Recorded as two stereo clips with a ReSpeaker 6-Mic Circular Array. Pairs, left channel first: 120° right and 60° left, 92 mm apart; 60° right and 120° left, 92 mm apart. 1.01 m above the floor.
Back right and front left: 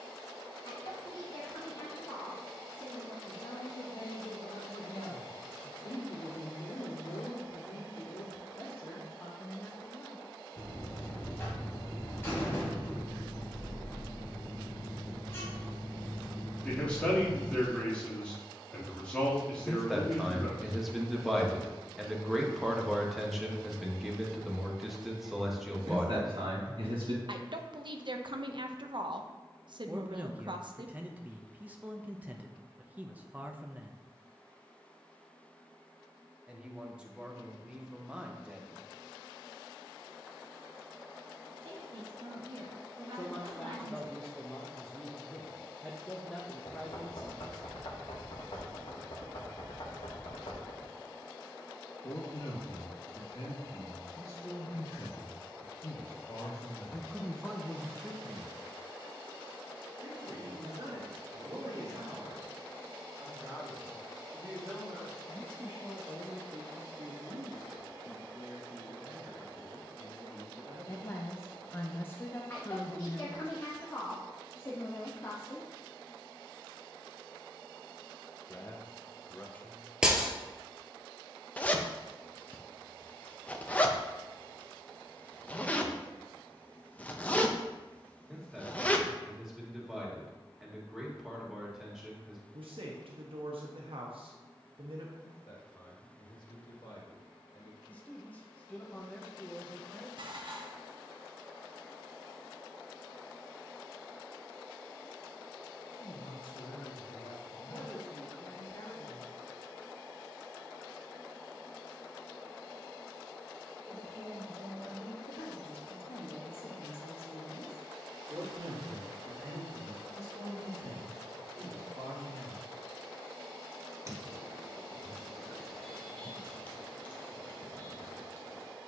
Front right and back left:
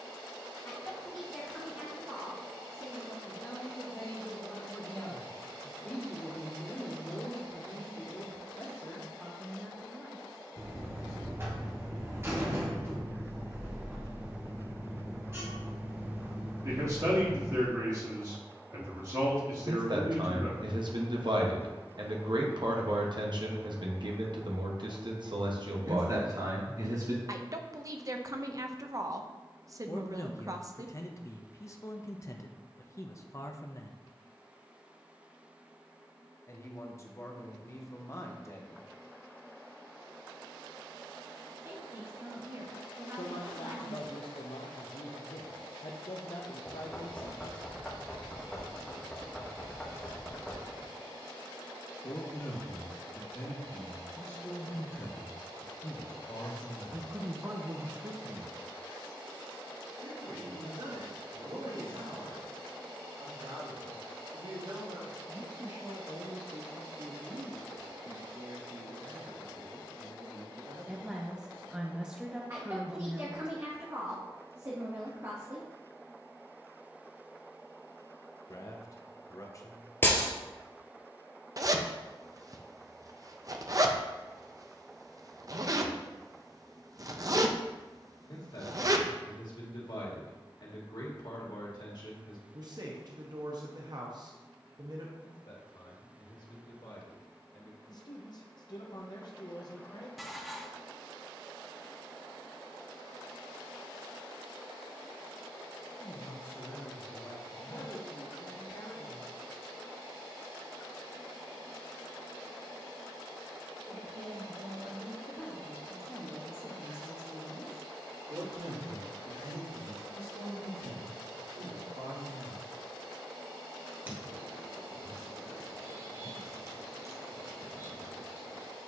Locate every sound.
0.7 s a woman speaking: 120° right, 1.9 m; by 3.1 s 160° left, 3 m
3.2 s a man speaking: 135° right, 1.3 m
5.6 s a woman speaking: 125° right, 2.5 m
9.2 s a woman speaking: 170° right, 0.9 m
10.6 s a buzzer: 175° left, 1.9 m
16.6 s a man speaking: 165° left, 2.5 m
19.7 s a man speaking: 145° left, 1.1 m
25.9 s a man speaking: 75° left, 2.5 m
27.3 s a woman speaking: 75° left, 0.6 m
29.9 s a man speaking: 10° right, 0.5 m
36.5 s a man speaking: 15° right, 0.8 m
41.6 s a woman speaking: 60° left, 2 m
43.1 s a man speaking: 40° right, 0.6 m
46.6 s knocking: 145° right, 1.0 m
52.0 s a man speaking: 85° right, 1.5 m
56.9 s a man speaking: 160° left, 0.8 m
60.0 s a man speaking: 110° left, 3 m
63.2 s a man speaking: 120° left, 1.9 m
65.3 s a man speaking: 95° left, 2 m
70.9 s a woman speaking: 165° right, 0.6 m
72.5 s a woman speaking: 175° left, 1.0 m
78.5 s a man speaking: 60° right, 0.8 m
80.0 s breaking glass: 15° right, 1.1 m
81.6 s a zipper: 165° left, 0.5 m
88.3 s a man speaking: 25° right, 2 m
92.5 s a man speaking: 80° left, 0.9 m
95.2 s a man speaking: 90° right, 1.7 m
97.9 s a man speaking: 55° right, 0.9 m
100.2 s dishes clattering: 30° left, 0.8 m
105.9 s a man speaking: 125° right, 0.9 m
107.7 s a woman speaking: 85° right, 1.6 m
113.9 s a woman speaking: 150° left, 2.5 m
115.2 s a woman speaking: 125° right, 1.2 m
118.3 s a man speaking: 110° left, 3 m
124.1 s footsteps: 65° left, 1.1 m; by 128.7 s straight behind, 2.5 m